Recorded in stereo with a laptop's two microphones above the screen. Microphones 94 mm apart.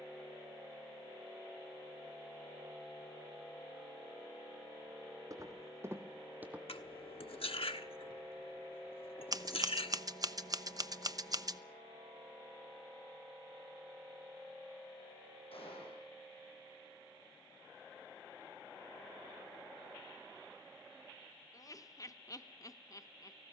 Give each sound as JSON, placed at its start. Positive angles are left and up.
{"t": 5.3, "sound": "footsteps", "side_deg": -35, "distance_m": 2.0}
{"t": 6.7, "sound": "cutlery clinking", "side_deg": 75, "distance_m": 1.2}
{"t": 9.3, "sound": "scissors", "side_deg": -40, "distance_m": 0.8}
{"t": 15.5, "sound": "a gunshot", "side_deg": 85, "distance_m": 9.5}
{"t": 21.5, "sound": "laughter", "side_deg": 40, "distance_m": 0.9}